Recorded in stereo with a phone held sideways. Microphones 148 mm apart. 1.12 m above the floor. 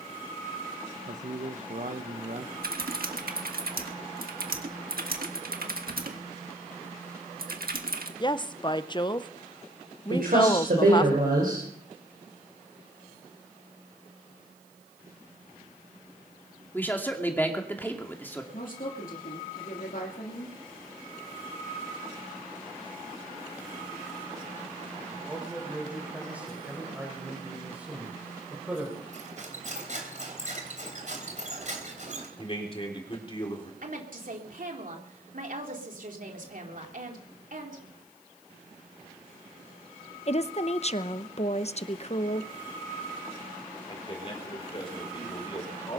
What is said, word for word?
Así es suave, ¿verdad? Yes, by Jove. We, we trust the baker was. We shall certainly bankrupt the paper with this sort of... More scope into him. Have you regard for him? He maintained a good deal of... I meant to say Pamela. My eldest sister's name is Pamela, and... and... It is the nature of boys to be cruel.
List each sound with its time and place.
1.1 s a man speaking: 60° right (ahead or behind), 1.1 m
2.6 s typing on a keyboard: 75° right (ahead or behind), 1.5 m
8.2 s a woman speaking: 30° left (ahead or behind), 0.7 m
10.1 s a woman speaking: 75° right (ahead or behind), 5 m
16.7 s a man speaking: 10° left (ahead or behind), 2.5 m
18.5 s a woman speaking: 65° left (ahead or behind), 2.5 m
25.1 s a man speaking: 10° right (ahead or behind), 5 m
29.1 s cutlery clinking: 55° right (ahead or behind), 3 m
32.4 s a man speaking: 35° left (ahead or behind), 4 m
33.8 s a woman speaking: 60° right (ahead or behind), 3 m
40.3 s a woman speaking: 45° left (ahead or behind), 0.8 m
43.9 s a man speaking: 35° left (ahead or behind), 4.5 m